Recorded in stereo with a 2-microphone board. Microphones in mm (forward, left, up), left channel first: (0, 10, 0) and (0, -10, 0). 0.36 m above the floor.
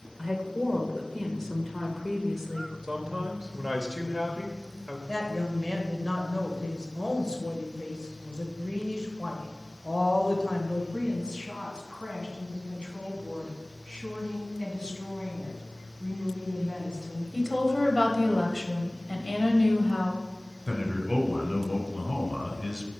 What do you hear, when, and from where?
0.2 s a woman speaking: 10° left (ahead or behind), 1.4 m
2.8 s a man speaking: 30° right (ahead or behind), 0.9 m
5.1 s a woman speaking: 35° left (ahead or behind), 1.6 m
10.9 s a woman speaking: 40° left (ahead or behind), 2.5 m
17.3 s a woman speaking: 10° left (ahead or behind), 1.5 m
20.7 s a man speaking: 30° right (ahead or behind), 1.6 m